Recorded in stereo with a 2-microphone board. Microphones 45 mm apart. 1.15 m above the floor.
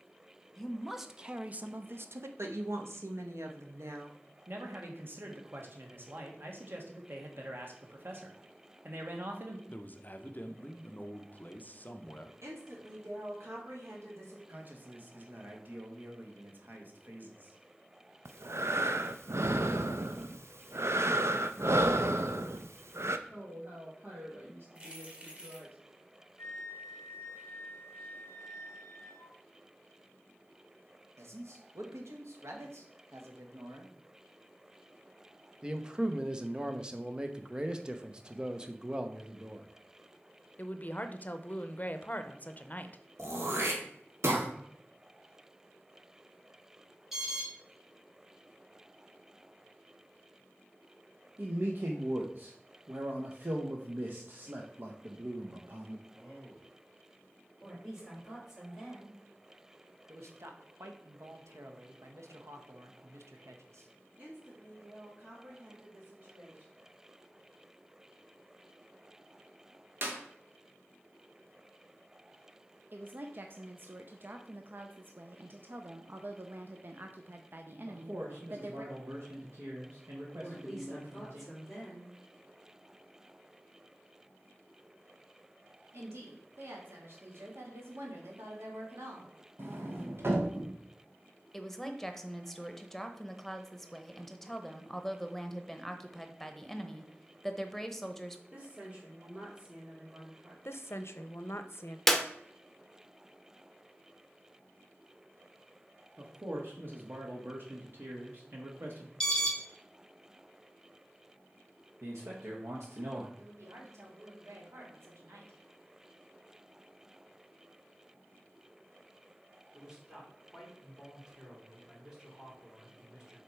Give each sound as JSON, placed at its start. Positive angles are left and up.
{"t": 0.6, "sound": "a man speaking", "side_deg": 10, "distance_m": 0.9}
{"t": 2.4, "sound": "a woman speaking", "side_deg": -75, "distance_m": 1.1}
{"t": 4.5, "sound": "a man speaking", "side_deg": -50, "distance_m": 1.3}
{"t": 9.7, "sound": "a man speaking", "side_deg": 40, "distance_m": 0.6}
{"t": 12.4, "sound": "a woman speaking", "side_deg": -80, "distance_m": 2.5}
{"t": 14.5, "sound": "a man speaking", "side_deg": -45, "distance_m": 1.5}
{"t": 18.2, "sound": "breathing", "side_deg": -75, "distance_m": 0.5}
{"t": 23.3, "sound": "a woman speaking", "side_deg": -45, "distance_m": 1.6}
{"t": 24.8, "sound": "keys jangling", "side_deg": -25, "distance_m": 1.6}
{"t": 26.4, "sound": "a flute", "side_deg": 60, "distance_m": 0.7}
{"t": 31.2, "sound": "a man speaking", "side_deg": -80, "distance_m": 1.5}
{"t": 35.6, "sound": "a man speaking", "side_deg": -20, "distance_m": 0.7}
{"t": 40.6, "sound": "a woman speaking", "side_deg": 35, "distance_m": 0.6}
{"t": 43.2, "sound": "throat clearing", "side_deg": -75, "distance_m": 1.5}
{"t": 47.1, "sound": "an alarm", "side_deg": -5, "distance_m": 4.0}
{"t": 51.4, "sound": "a man speaking", "side_deg": -50, "distance_m": 0.9}
{"t": 56.1, "sound": "a man speaking", "side_deg": -15, "distance_m": 4.5}
{"t": 57.6, "sound": "a woman speaking", "side_deg": -10, "distance_m": 4.0}
{"t": 60.1, "sound": "a man speaking", "side_deg": -85, "distance_m": 1.1}
{"t": 64.2, "sound": "a woman speaking", "side_deg": -30, "distance_m": 2.0}
{"t": 70.0, "sound": "a clap", "side_deg": -50, "distance_m": 1.5}
{"t": 72.9, "sound": "a woman speaking", "side_deg": -45, "distance_m": 0.6}
{"t": 77.8, "sound": "a man speaking", "side_deg": -60, "distance_m": 1.5}
{"t": 80.4, "sound": "a woman speaking", "side_deg": 0, "distance_m": 3.5}
{"t": 85.9, "sound": "a woman speaking", "side_deg": -65, "distance_m": 2.0}
{"t": 89.6, "sound": "a sliding door", "side_deg": -60, "distance_m": 1.3}
{"t": 91.5, "sound": "a woman speaking", "side_deg": 5, "distance_m": 0.9}
{"t": 98.5, "sound": "a woman speaking", "side_deg": -30, "distance_m": 3.0}
{"t": 100.7, "sound": "a woman speaking", "side_deg": 65, "distance_m": 0.7}
{"t": 102.1, "sound": "a clap", "side_deg": 5, "distance_m": 0.6}
{"t": 106.2, "sound": "a man speaking", "side_deg": -50, "distance_m": 1.1}
{"t": 109.2, "sound": "an alarm", "side_deg": 15, "distance_m": 1.3}
{"t": 112.0, "sound": "a man speaking", "side_deg": -80, "distance_m": 1.1}
{"t": 113.4, "sound": "a woman speaking", "side_deg": -85, "distance_m": 2.5}
{"t": 119.7, "sound": "a man speaking", "side_deg": -15, "distance_m": 4.0}